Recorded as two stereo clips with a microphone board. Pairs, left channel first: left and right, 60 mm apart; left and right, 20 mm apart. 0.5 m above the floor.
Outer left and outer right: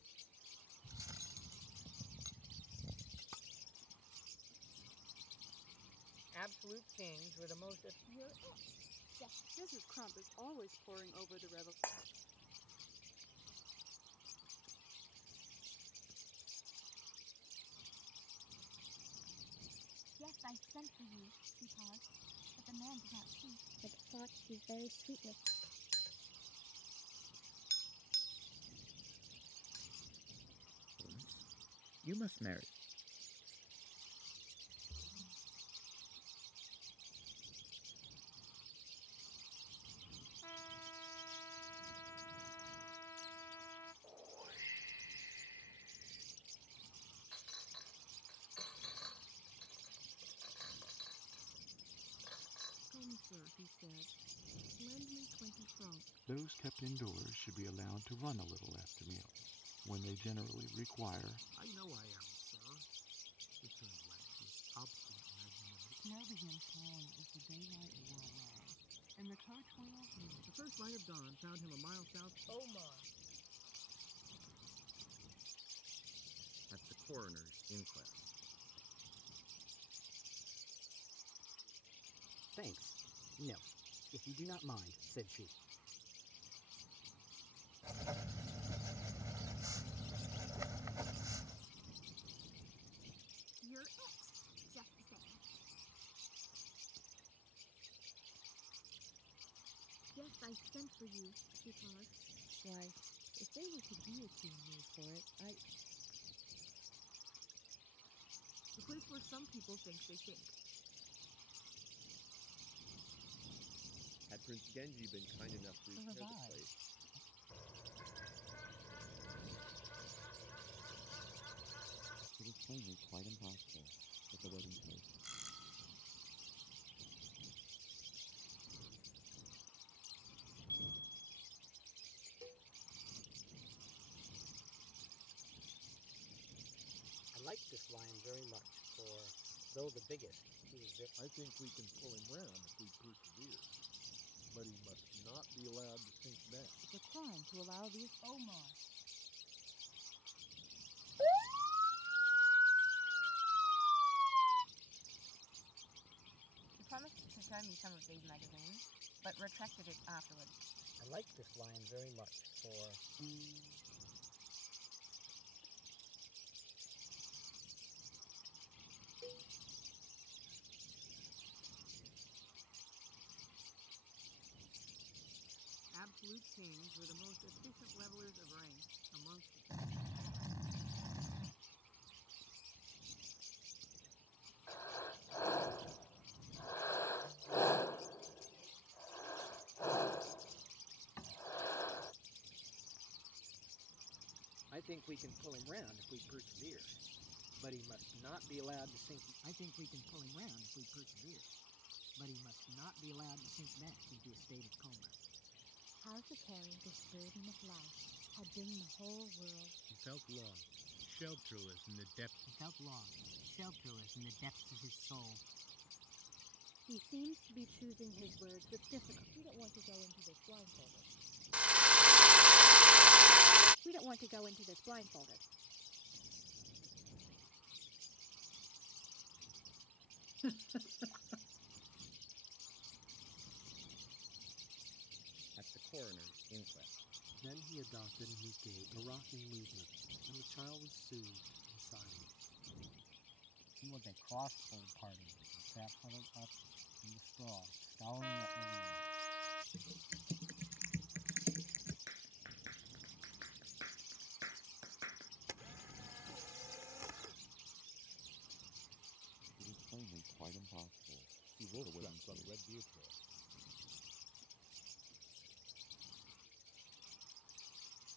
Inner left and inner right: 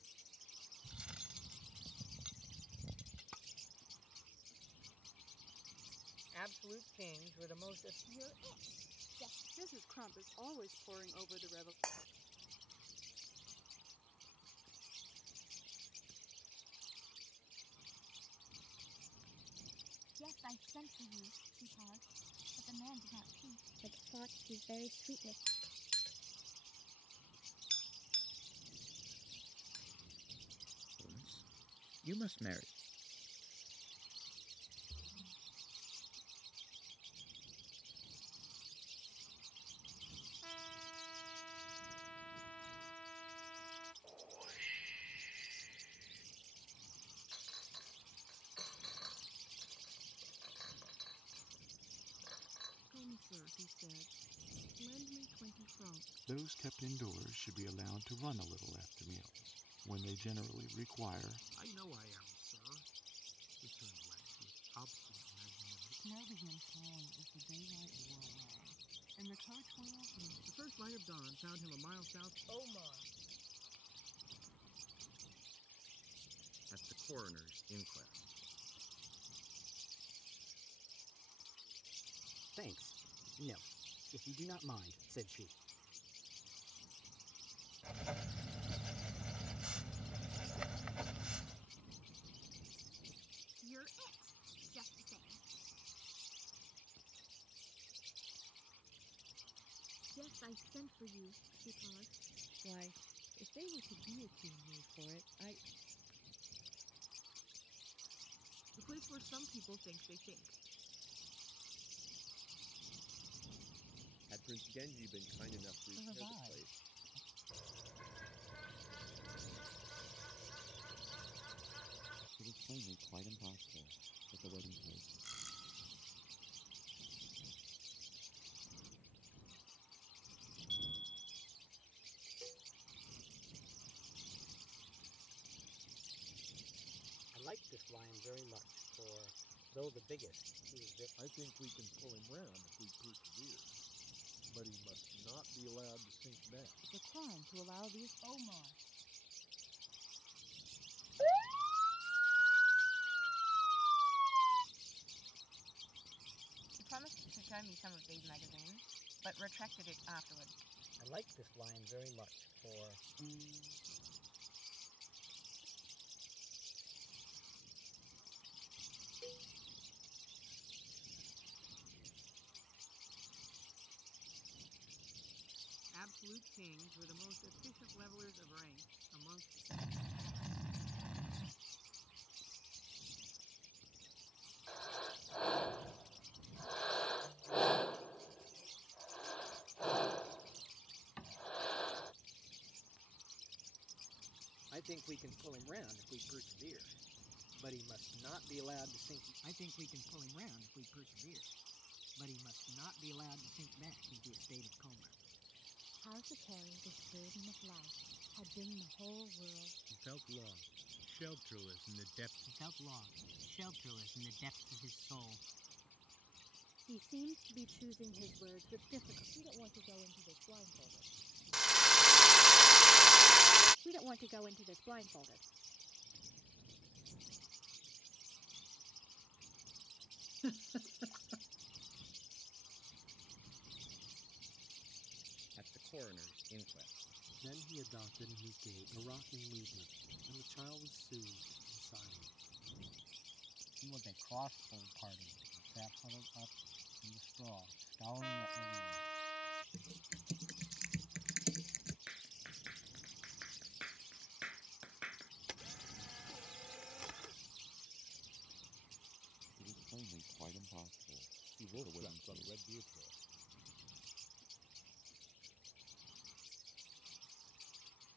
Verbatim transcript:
Absolute kings were the most... Yeah. Missus Crump is always poring over the revolution. Yes, I sent for you, she paused, but the man did not speak. But thought his very sweetness. You must marry. Come, sir, he said. Lend me twenty francs. Those kept indoors should be allowed to run a little after meals, when they generally require... I know I am, sir, returned Rex with obstinate magnanimity. Nottingham Hall is the daylight wore away, and the coach wheels... The first light of dawn found him a mile south... Omar. At the coroner's inquest. Thanks. No, if you do not mind, said she. Your ex, just the same. Yes, I sent for you, she paused. Why, if they were to guillotine me for it, I... The place where some people think they think. Had Prince Genji been kind enough to repair the place... It is plainly quite impossible that the waiting place... I like this lion very much, for though the biggest, he is very... I think we can pull him round if we persevere. But he must not be allowed to sink back. It's a crime to allow these... Omar. She promised to show me some of these magazines, but retracted it afterwards. I like this lion very much, for... Absolute kings were the most efficient levelers of rank amongst them. I think we can pull him round if we persevere, but he must not be allowed to sink. I think we can pull him round if we persevere, but he must not be allowed to sink back into a state of coma. How to carry this burden of life had been the whole world. He felt lost, shelterless in the depths. He felt lost, shelterless in the depths of his soul. He seems to be choosing his words with difficulty. We don't want to go into this blindfolded. We don't want to go into this blindfolded. At the coroner's inquest. Then he adopted in his gait a rocking movement, and the child was soothed and silent. He was a crossbow party, and sat huddled up in the straw, scowling at everyone. It is plainly quite impossible. He rode away from Red Beard.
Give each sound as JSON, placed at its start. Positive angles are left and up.
{"t": 0.8, "sound": "cutlery clinking", "side_deg": -75}
{"t": 3.3, "sound": "tapping", "side_deg": 55}
{"t": 6.3, "sound": "a man speaking", "side_deg": 20}
{"t": 8.1, "sound": "a woman speaking", "side_deg": 55}
{"t": 9.6, "sound": "a woman speaking", "side_deg": 45}
{"t": 11.8, "sound": "breaking glass", "side_deg": 35}
{"t": 20.2, "sound": "a woman speaking", "side_deg": -35}
{"t": 23.8, "sound": "a woman speaking", "side_deg": 75}
{"t": 25.5, "sound": "tapping", "side_deg": 65}
{"t": 31.0, "sound": "a man speaking", "side_deg": -40}
{"t": 34.9, "sound": "a splash", "side_deg": 50}
{"t": 40.4, "sound": "a trumpet", "side_deg": 45}
{"t": 44.0, "sound": "a whoosh", "side_deg": -65}
{"t": 47.3, "sound": "a clink", "side_deg": 10}
{"t": 52.9, "sound": "a woman speaking", "side_deg": -40}
{"t": 56.3, "sound": "a man speaking", "side_deg": 30}
{"t": 61.5, "sound": "a man speaking", "side_deg": -70}
{"t": 66.0, "sound": "a woman speaking", "side_deg": -25}
{"t": 70.5, "sound": "a man speaking", "side_deg": -80}
{"t": 72.5, "sound": "a woman speaking", "side_deg": 35}
{"t": 76.7, "sound": "a man speaking", "side_deg": -65}
{"t": 82.6, "sound": "a man speaking", "side_deg": 30}
{"t": 87.8, "sound": "writing", "side_deg": -65}
{"t": 93.6, "sound": "a woman speaking", "side_deg": -65}
{"t": 100.2, "sound": "a woman speaking", "side_deg": 25}
{"t": 102.6, "sound": "a woman speaking", "side_deg": -85}
{"t": 108.8, "sound": "a woman speaking", "side_deg": 45}
{"t": 114.3, "sound": "a man speaking", "side_deg": 5}
{"t": 115.9, "sound": "a woman speaking", "side_deg": -15}
{"t": 117.5, "sound": "a bird", "side_deg": 45}
{"t": 122.4, "sound": "a man speaking", "side_deg": 60}
{"t": 125.2, "sound": "a doorbell", "side_deg": -10}
{"t": 130.7, "sound": "a chime", "side_deg": 60}
{"t": 132.4, "sound": "a cowbell", "side_deg": -75}
{"t": 137.3, "sound": "a man speaking", "side_deg": -5}
{"t": 141.2, "sound": "a man speaking", "side_deg": 25}
{"t": 146.8, "sound": "a woman speaking", "side_deg": -5}
{"t": 148.2, "sound": "a woman speaking", "side_deg": -15}
{"t": 151.2, "sound": "a siren", "side_deg": -65}
{"t": 156.8, "sound": "a woman speaking", "side_deg": -70}
{"t": 161.0, "sound": "a man speaking", "side_deg": -60}
{"t": 163.2, "sound": "a piano", "side_deg": 30}
{"t": 169.2, "sound": "a cowbell", "side_deg": -75}
{"t": 175.9, "sound": "a man speaking", "side_deg": -65}
{"t": 179.7, "sound": "an explosion", "side_deg": -75}
{"t": 184.7, "sound": "breathing", "side_deg": 50}
{"t": 191.2, "sound": "a cupboard door", "side_deg": 50}
{"t": 194.7, "sound": "a man speaking", "side_deg": -30}
{"t": 199.4, "sound": "a man speaking", "side_deg": -75}
{"t": 206.0, "sound": "a woman speaking", "side_deg": -5}
{"t": 209.9, "sound": "a man speaking", "side_deg": -5}
{"t": 212.5, "sound": "a man speaking", "side_deg": -55}
{"t": 216.9, "sound": "a woman speaking", "side_deg": -30}
{"t": 219.3, "sound": "a woman speaking", "side_deg": -40}
{"t": 221.5, "sound": "a drill", "side_deg": -20}
{"t": 223.8, "sound": "a woman speaking", "side_deg": 5}
{"t": 230.4, "sound": "a giggle", "side_deg": 20}
{"t": 235.6, "sound": "a man speaking", "side_deg": -60}
{"t": 237.4, "sound": "a man speaking", "side_deg": 10}
{"t": 243.8, "sound": "a man speaking", "side_deg": 50}
{"t": 248.2, "sound": "a trumpet", "side_deg": -25}
{"t": 249.7, "sound": "typing on a keyboard", "side_deg": -40}
{"t": 252.1, "sound": "a clap", "side_deg": -70}
{"t": 255.5, "sound": "a camera shutter", "side_deg": -55}
{"t": 259.6, "sound": "a man speaking", "side_deg": 30}
{"t": 261.5, "sound": "a man speaking", "side_deg": -20}